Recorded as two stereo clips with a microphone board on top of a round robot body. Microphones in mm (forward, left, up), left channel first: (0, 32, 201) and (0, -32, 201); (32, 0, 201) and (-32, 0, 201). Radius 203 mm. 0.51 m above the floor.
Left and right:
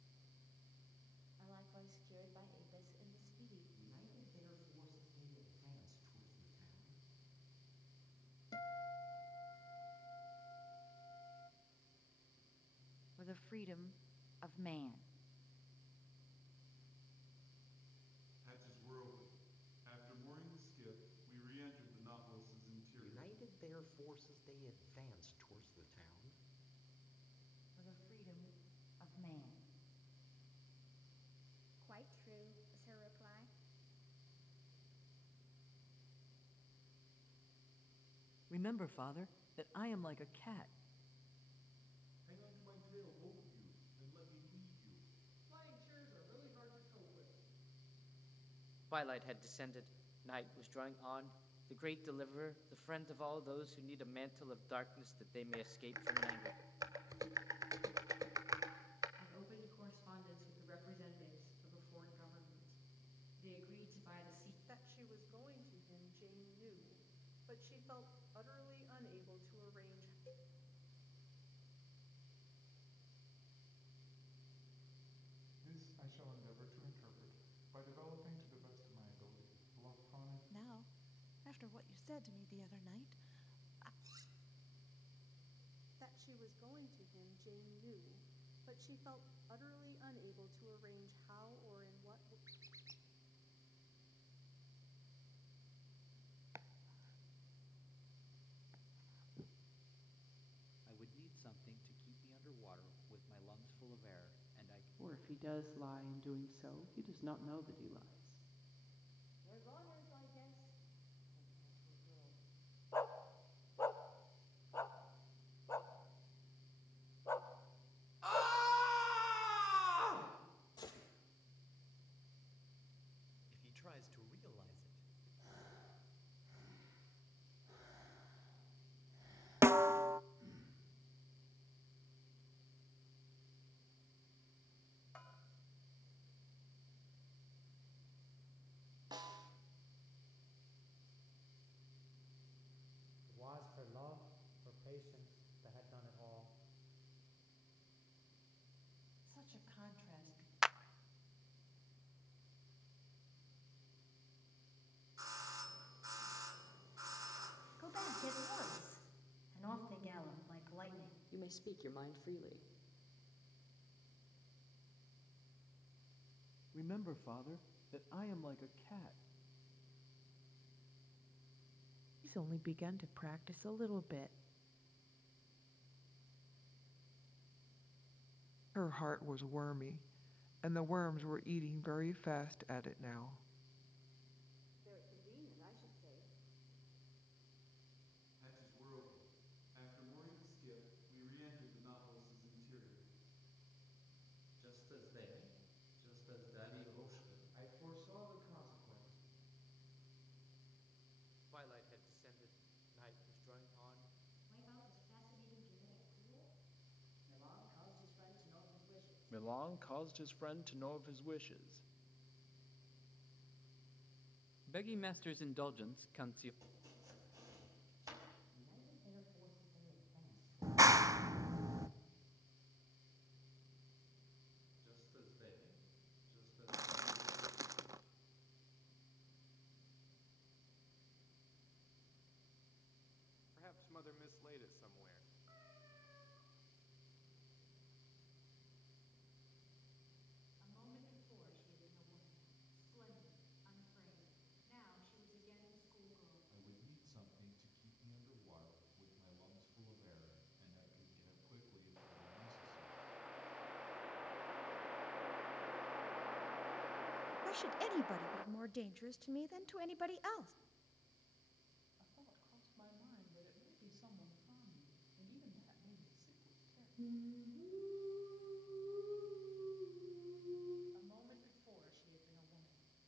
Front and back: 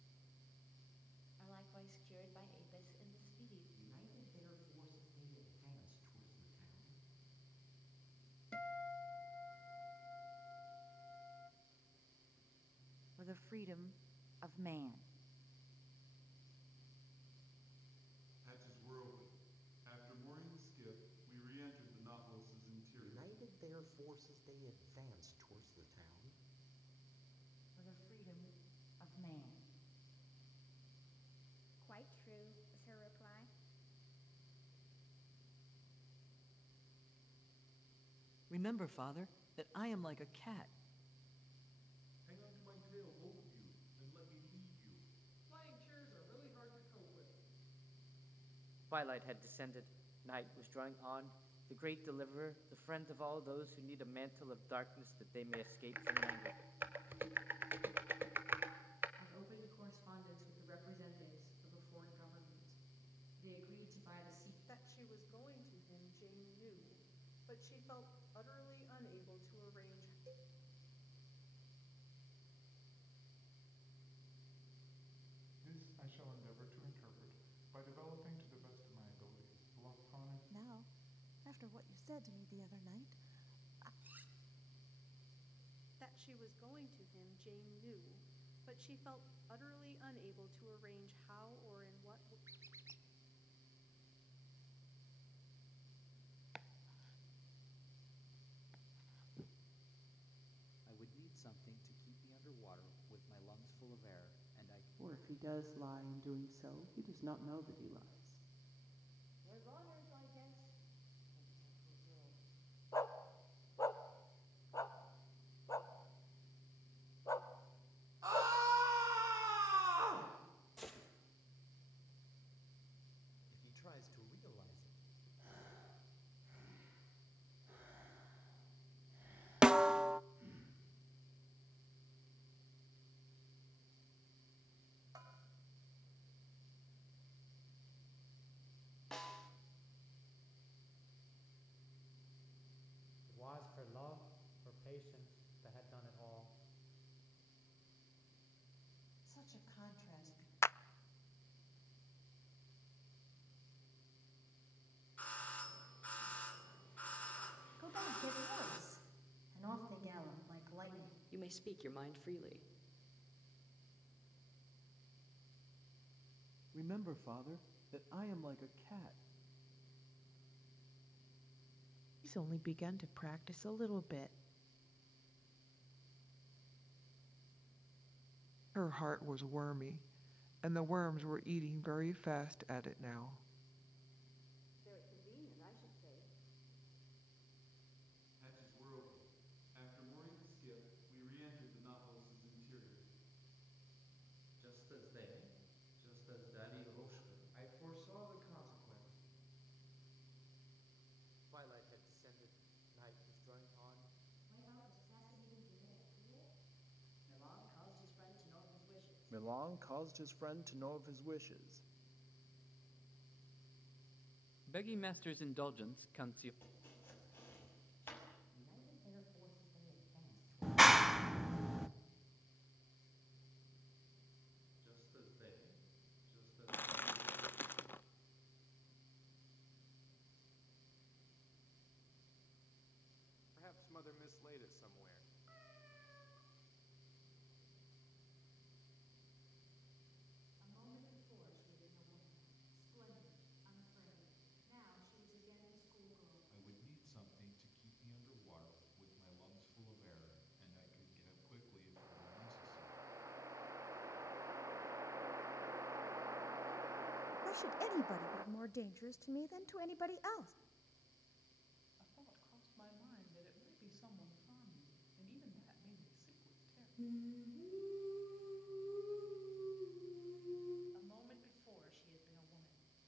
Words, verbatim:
are likewise steered by Apis in the speed. The Iron Hitter forces me to advance towards the town. For the freedom of man. Hatches were open. After mooring the skiff, we re-entered the Nautilus's interior. United their forces, they advanced towards the town. For the freedom of man. Quite true, was her reply. Remember, Father, that I am like a cat. Hang on to my tail, both of you, and let me lead you. Flying chairs are really hard to cope with. Twilight had descended. Night was drawing on. The great deliverer, the friend of all those who need a mantle of darkness that they may escape from anger. I opened a correspondence with the representatives of a foreign government. They agreed to buy the sea. That she was going to him, Jane knew, but she felt utterly unable to arrange. This I shall endeavor to interpret by developing to the best of my ability bluff tonic. Now, after what you said to me the other night, I... That she was going to him, Jane knew, but she felt utterly unable to arrange how or in what... I would need something to keep me underwater with my lungs full of air, and I... Or if he does lie in doing so, he does not know that he lies. There's honors, I guess, said the poor girl. If he tries to realize it. It was her love, her patience that had done it all. Such a contrast. Go back, get horse. And off they gallop like lightning. You may speak your mind freely. Remember, Father, that I am like a cat. He's only begun to practice a little bit. Her heart was wormy, and the worms were eating very fast at it now. Very convenient, I should say. Hatches were open. After mooring the skiff, we re-entered the Nautilus's interior. Just as they, just as Daddy Rochereau. I foresaw the consequence. Twilight had descended. Night was drawing on. Wipe out this fascinating genetic pool? Milan caused his friend to know of his wishes. Milan caused his friend to know of his wishes. Begging Master's indulgence, Cancio. United their forces, they advanced toward... Just as they, just as they... Perhaps Mother mislaid it somewhere. A moment before she had been a woman, splendid, unafraid. Now she was again the schoolgirl. I would need something to keep me underwater with my lungs full of air, and I could get up quickly if it were necessary. Why should anybody be more dangerous to me than to anybody else? A thought crossed my mind that it might be someone from you, and even that made me sick with terror. A moment before she had been a woman,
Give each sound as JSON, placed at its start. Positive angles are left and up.
{"t": 1.4, "sound": "a woman speaking", "azimuth_deg": -90, "distance_m": 4.0}
{"t": 3.7, "sound": "a man speaking", "azimuth_deg": -110, "distance_m": 9.5}
{"t": 8.5, "sound": "a guitar", "azimuth_deg": 75, "distance_m": 1.7}
{"t": 13.2, "sound": "a woman speaking", "azimuth_deg": 155, "distance_m": 0.9}
{"t": 18.4, "sound": "a man speaking", "azimuth_deg": -135, "distance_m": 7.5}
{"t": 23.0, "sound": "a man speaking", "azimuth_deg": 165, "distance_m": 2.5}
{"t": 27.8, "sound": "a woman speaking", "azimuth_deg": 45, "distance_m": 3.5}
{"t": 31.8, "sound": "a woman speaking", "azimuth_deg": -50, "distance_m": 1.7}
{"t": 38.5, "sound": "a man speaking", "azimuth_deg": 80, "distance_m": 1.2}
{"t": 42.3, "sound": "a man speaking", "azimuth_deg": -115, "distance_m": 8.0}
{"t": 45.5, "sound": "a woman speaking", "azimuth_deg": -70, "distance_m": 9.0}
{"t": 48.9, "sound": "a man speaking", "azimuth_deg": -165, "distance_m": 1.5}
{"t": 55.5, "sound": "typing on a keyboard", "azimuth_deg": -120, "distance_m": 1.2}
{"t": 59.2, "sound": "a woman speaking", "azimuth_deg": -145, "distance_m": 8.0}
{"t": 64.7, "sound": "a woman speaking", "azimuth_deg": -35, "distance_m": 3.5}
{"t": 70.3, "sound": "a cowbell", "azimuth_deg": 150, "distance_m": 2.5}
{"t": 75.6, "sound": "a man speaking", "azimuth_deg": -120, "distance_m": 5.0}
{"t": 80.5, "sound": "a woman speaking", "azimuth_deg": 180, "distance_m": 1.0}
{"t": 84.0, "sound": "cutlery clinking", "azimuth_deg": -115, "distance_m": 1.9}
{"t": 86.0, "sound": "a woman speaking", "azimuth_deg": -105, "distance_m": 1.6}
{"t": 92.5, "sound": "a squeak", "azimuth_deg": -135, "distance_m": 0.6}
{"t": 96.5, "sound": "chopping", "azimuth_deg": -100, "distance_m": 0.8}
{"t": 100.9, "sound": "a man speaking", "azimuth_deg": 25, "distance_m": 1.9}
{"t": 105.0, "sound": "a woman speaking", "azimuth_deg": -160, "distance_m": 1.7}
{"t": 109.4, "sound": "a woman speaking", "azimuth_deg": 140, "distance_m": 3.5}
{"t": 112.9, "sound": "a dog barking", "azimuth_deg": 40, "distance_m": 1.3}
{"t": 118.2, "sound": "a scream", "azimuth_deg": -175, "distance_m": 3.5}
{"t": 120.8, "sound": "a gunshot", "azimuth_deg": 85, "distance_m": 4.0}
{"t": 123.5, "sound": "a man speaking", "azimuth_deg": 0, "distance_m": 3.0}
{"t": 125.4, "sound": "a gasp", "azimuth_deg": -120, "distance_m": 9.5}
{"t": 129.6, "sound": "a snare drum", "azimuth_deg": -110, "distance_m": 0.8}
{"t": 135.2, "sound": "a bell", "azimuth_deg": 165, "distance_m": 2.5}
{"t": 139.1, "sound": "a snare drum", "azimuth_deg": -80, "distance_m": 2.5}
{"t": 143.3, "sound": "a man speaking", "azimuth_deg": -75, "distance_m": 2.5}
{"t": 149.3, "sound": "a woman speaking", "azimuth_deg": -25, "distance_m": 5.0}
{"t": 150.6, "sound": "a clap", "azimuth_deg": -10, "distance_m": 0.5}
{"t": 155.2, "sound": "a doorbell", "azimuth_deg": -65, "distance_m": 3.5}
{"t": 157.8, "sound": "a woman speaking", "azimuth_deg": 150, "distance_m": 5.0}
{"t": 161.3, "sound": "a man speaking", "azimuth_deg": 90, "distance_m": 1.9}
{"t": 166.7, "sound": "a man speaking", "azimuth_deg": 140, "distance_m": 1.1}
{"t": 172.2, "sound": "a woman speaking", "azimuth_deg": -60, "distance_m": 0.7}
{"t": 178.8, "sound": "a woman speaking", "azimuth_deg": 130, "distance_m": 0.7}
{"t": 184.8, "sound": "a woman speaking", "azimuth_deg": -50, "distance_m": 3.0}
{"t": 188.4, "sound": "a man speaking", "azimuth_deg": -120, "distance_m": 8.0}
{"t": 194.6, "sound": "a man speaking", "azimuth_deg": -125, "distance_m": 8.5}
{"t": 197.5, "sound": "a man speaking", "azimuth_deg": -95, "distance_m": 10.0}
{"t": 201.5, "sound": "a man speaking", "azimuth_deg": -170, "distance_m": 2.5}
{"t": 204.5, "sound": "a woman speaking", "azimuth_deg": 175, "distance_m": 10.0}
{"t": 207.3, "sound": "a man speaking", "azimuth_deg": -90, "distance_m": 8.5}
{"t": 209.3, "sound": "a man speaking", "azimuth_deg": 160, "distance_m": 1.0}
{"t": 214.7, "sound": "a man speaking", "azimuth_deg": 45, "distance_m": 1.0}
{"t": 216.6, "sound": "chopping", "azimuth_deg": -55, "distance_m": 6.0}
{"t": 218.5, "sound": "a man speaking", "azimuth_deg": -95, "distance_m": 5.5}
{"t": 220.6, "sound": "a clap", "azimuth_deg": -95, "distance_m": 1.1}
{"t": 224.8, "sound": "a man speaking", "azimuth_deg": -125, "distance_m": 8.0}
{"t": 226.7, "sound": "crushing", "azimuth_deg": -55, "distance_m": 0.6}
{"t": 233.6, "sound": "a man speaking", "azimuth_deg": 40, "distance_m": 2.5}
{"t": 235.5, "sound": "a cat meowing", "azimuth_deg": -110, "distance_m": 5.0}
{"t": 240.6, "sound": "a woman speaking", "azimuth_deg": 170, "distance_m": 8.0}
{"t": 246.5, "sound": "a man speaking", "azimuth_deg": -80, "distance_m": 5.0}
{"t": 252.0, "sound": "a whoosh", "azimuth_deg": -165, "distance_m": 1.4}
{"t": 257.4, "sound": "a woman speaking", "azimuth_deg": 5, "distance_m": 1.0}
{"t": 262.0, "sound": "a woman speaking", "azimuth_deg": -100, "distance_m": 4.5}
{"t": 267.0, "sound": "singing", "azimuth_deg": -90, "distance_m": 9.0}
{"t": 270.9, "sound": "a woman speaking", "azimuth_deg": -85, "distance_m": 4.5}